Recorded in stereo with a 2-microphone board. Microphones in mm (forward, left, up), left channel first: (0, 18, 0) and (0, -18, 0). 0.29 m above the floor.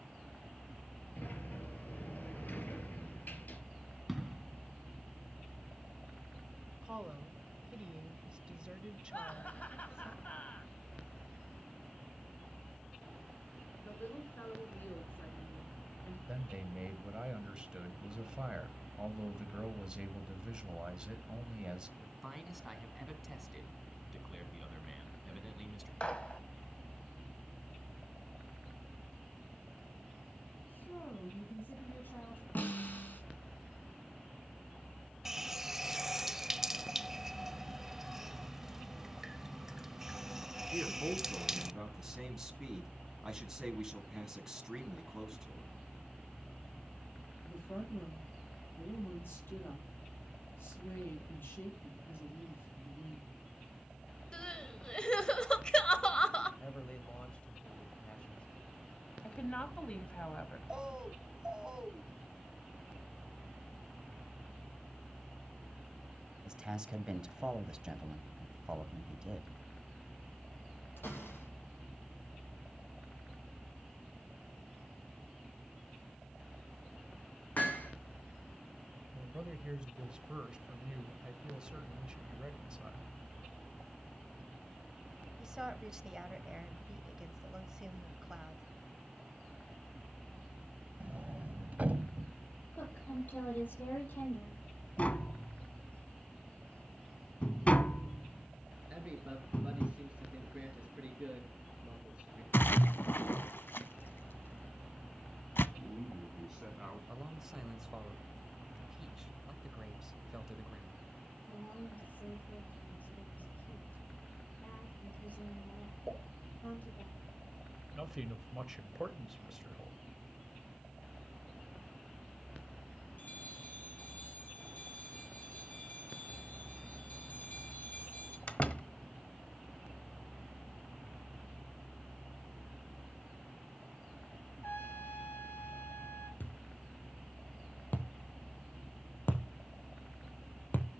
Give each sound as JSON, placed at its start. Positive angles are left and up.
{"t": 1.2, "sound": "a sliding door", "side_deg": 55, "distance_m": 2.5}
{"t": 4.1, "sound": "an explosion", "side_deg": 0, "distance_m": 2.0}
{"t": 6.7, "sound": "a woman speaking", "side_deg": -25, "distance_m": 1.0}
{"t": 9.1, "sound": "laughter", "side_deg": 45, "distance_m": 1.8}
{"t": 13.8, "sound": "a woman speaking", "side_deg": 65, "distance_m": 4.5}
{"t": 16.3, "sound": "a man speaking", "side_deg": -25, "distance_m": 1.4}
{"t": 22.0, "sound": "a man speaking", "side_deg": -5, "distance_m": 2.0}
{"t": 26.0, "sound": "a gunshot", "side_deg": 30, "distance_m": 2.0}
{"t": 30.7, "sound": "a woman speaking", "side_deg": 65, "distance_m": 2.5}
{"t": 32.5, "sound": "a snare drum", "side_deg": 55, "distance_m": 3.5}
{"t": 35.2, "sound": "a running tap", "side_deg": -10, "distance_m": 0.6}
{"t": 40.7, "sound": "a man speaking", "side_deg": -10, "distance_m": 2.5}
{"t": 47.4, "sound": "a woman speaking", "side_deg": 75, "distance_m": 9.5}
{"t": 54.3, "sound": "crying", "side_deg": 25, "distance_m": 1.5}
{"t": 56.6, "sound": "a man speaking", "side_deg": 35, "distance_m": 1.1}
{"t": 59.2, "sound": "a woman speaking", "side_deg": 35, "distance_m": 1.3}
{"t": 60.7, "sound": "a bird", "side_deg": -20, "distance_m": 1.4}
{"t": 66.5, "sound": "a man speaking", "side_deg": -20, "distance_m": 1.5}
{"t": 71.0, "sound": "a door slam", "side_deg": 80, "distance_m": 8.0}
{"t": 77.6, "sound": "hammering", "side_deg": 50, "distance_m": 4.0}
{"t": 79.1, "sound": "a man speaking", "side_deg": -25, "distance_m": 1.3}
{"t": 85.4, "sound": "a woman speaking", "side_deg": -15, "distance_m": 1.3}
{"t": 91.0, "sound": "a sliding door", "side_deg": -45, "distance_m": 0.6}
{"t": 92.7, "sound": "a woman speaking", "side_deg": 55, "distance_m": 8.0}
{"t": 95.0, "sound": "tapping", "side_deg": 35, "distance_m": 1.1}
{"t": 98.9, "sound": "a man speaking", "side_deg": -35, "distance_m": 4.5}
{"t": 102.5, "sound": "a splash", "side_deg": 75, "distance_m": 0.6}
{"t": 105.8, "sound": "a man speaking", "side_deg": -5, "distance_m": 3.5}
{"t": 107.1, "sound": "a man speaking", "side_deg": -15, "distance_m": 1.0}
{"t": 111.5, "sound": "a woman speaking", "side_deg": 50, "distance_m": 6.0}
{"t": 116.1, "sound": "a pop", "side_deg": -10, "distance_m": 4.5}
{"t": 118.0, "sound": "a man speaking", "side_deg": -10, "distance_m": 0.9}
{"t": 123.2, "sound": "a bell", "side_deg": 55, "distance_m": 7.0}
{"t": 128.5, "sound": "a door slam", "side_deg": 40, "distance_m": 1.2}
{"t": 134.6, "sound": "a trumpet", "side_deg": 65, "distance_m": 2.0}
{"t": 136.4, "sound": "a thud", "side_deg": 60, "distance_m": 1.3}